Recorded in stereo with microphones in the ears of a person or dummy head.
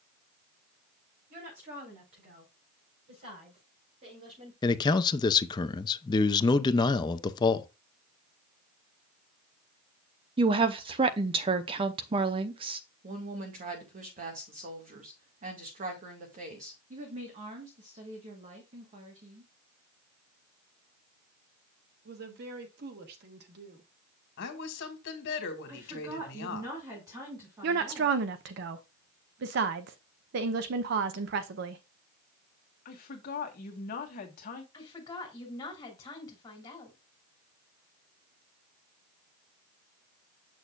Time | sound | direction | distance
1.3 | a woman speaking | 60° right (ahead or behind) | 4.5 m
4.6 | a man speaking | 25° left (ahead or behind) | 0.5 m
10.4 | a woman speaking | 25° right (ahead or behind) | 0.6 m
13.0 | a woman speaking | 45° right (ahead or behind) | 1.9 m
16.9 | a woman speaking | 40° right (ahead or behind) | 1.3 m
22.1 | a woman speaking | 65° right (ahead or behind) | 1.5 m
24.4 | a woman speaking | 65° left (ahead or behind) | 1.9 m
25.7 | a woman speaking | 20° right (ahead or behind) | 2.5 m
27.6 | a woman speaking | 65° right (ahead or behind) | 0.7 m
32.9 | a woman speaking | 45° left (ahead or behind) | 1.5 m
34.7 | a woman speaking | 15° left (ahead or behind) | 3 m